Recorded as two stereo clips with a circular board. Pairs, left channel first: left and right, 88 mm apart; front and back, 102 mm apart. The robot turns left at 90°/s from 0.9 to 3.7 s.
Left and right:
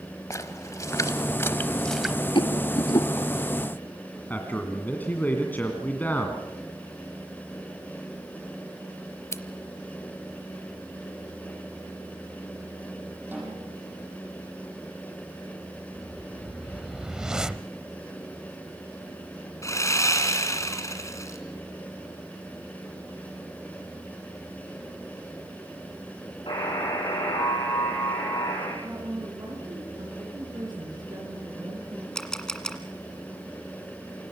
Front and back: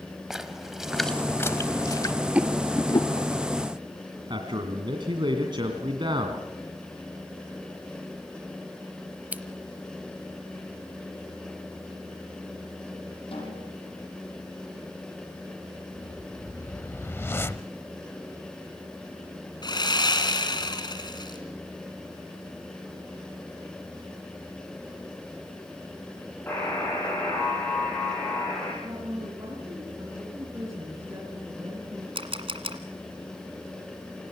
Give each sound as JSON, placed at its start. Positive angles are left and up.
{"t": 0.3, "sound": "a splash", "azimuth_deg": 100, "distance_m": 1.0}
{"t": 2.4, "sound": "a rattle", "azimuth_deg": 105, "distance_m": 0.9}
{"t": 4.3, "sound": "a man speaking", "azimuth_deg": 155, "distance_m": 2.0}
{"t": 9.3, "sound": "scissors", "azimuth_deg": 115, "distance_m": 0.9}
{"t": 13.3, "sound": "a snare drum", "azimuth_deg": -25, "distance_m": 7.0}
{"t": 15.9, "sound": "a whoosh", "azimuth_deg": -20, "distance_m": 0.7}
{"t": 19.6, "sound": "sawing", "azimuth_deg": 40, "distance_m": 2.5}
{"t": 26.5, "sound": "a buzzer", "azimuth_deg": 70, "distance_m": 7.0}
{"t": 28.8, "sound": "a woman speaking", "azimuth_deg": -120, "distance_m": 4.5}
{"t": 32.1, "sound": "a camera shutter", "azimuth_deg": 170, "distance_m": 1.7}